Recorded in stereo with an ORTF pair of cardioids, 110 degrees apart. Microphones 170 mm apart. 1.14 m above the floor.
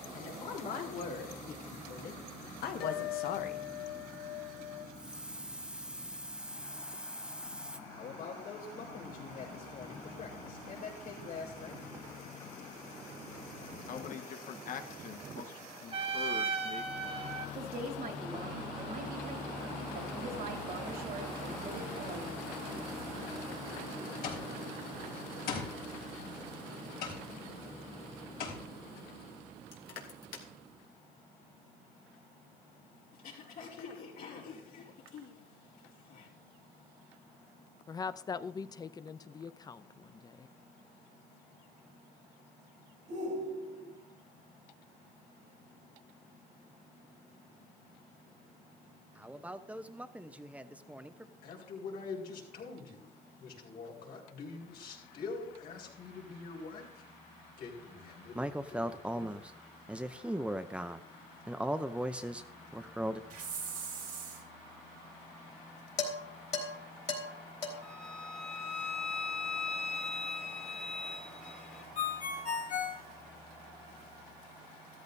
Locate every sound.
0.1 s a woman speaking: 65° left, 4.5 m; by 3.6 s 60° left, 0.8 m
2.8 s a guitar: 65° left, 2.5 m
4.9 s a hiss: 5° right, 0.6 m
7.9 s a man speaking: 60° left, 4.5 m
13.9 s a man speaking: 55° left, 1.3 m
15.9 s a trumpet: 35° right, 1.3 m
17.6 s a woman speaking: 60° right, 2.5 m
24.2 s an alarm clock: 65° left, 4.5 m
29.7 s crushing: 60° left, 3 m
33.1 s throat clearing: 60° left, 5 m
37.9 s a woman speaking: 20° left, 0.5 m
43.1 s a shout: 50° right, 2.5 m
49.1 s a man speaking: 10° right, 0.9 m
51.4 s a man speaking: 65° left, 4.5 m
58.4 s a man speaking: 5° right, 0.6 m
63.3 s a hiss: 55° right, 2 m
66.0 s dishes clattering: 35° left, 3.5 m
67.8 s a violin: 5° left, 2.5 m
72.0 s a ringtone: 50° left, 3 m